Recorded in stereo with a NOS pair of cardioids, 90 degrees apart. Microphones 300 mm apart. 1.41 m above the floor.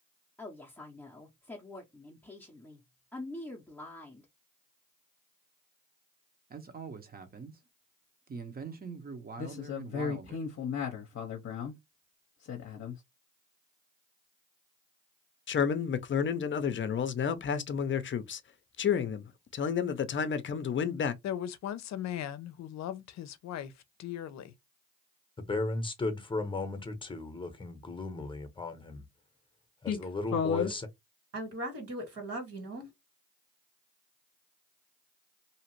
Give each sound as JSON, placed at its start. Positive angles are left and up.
{"t": 0.4, "sound": "a woman speaking", "azimuth_deg": 5, "distance_m": 0.7}
{"t": 6.5, "sound": "a man speaking", "azimuth_deg": -30, "distance_m": 0.9}
{"t": 9.4, "sound": "a man speaking", "azimuth_deg": 50, "distance_m": 0.7}
{"t": 15.5, "sound": "a man speaking", "azimuth_deg": 40, "distance_m": 0.6}
{"t": 21.2, "sound": "a woman speaking", "azimuth_deg": 65, "distance_m": 0.6}
{"t": 25.4, "sound": "a man speaking", "azimuth_deg": 15, "distance_m": 0.9}
{"t": 29.9, "sound": "a woman speaking", "azimuth_deg": 55, "distance_m": 0.9}
{"t": 31.3, "sound": "a woman speaking", "azimuth_deg": -50, "distance_m": 1.8}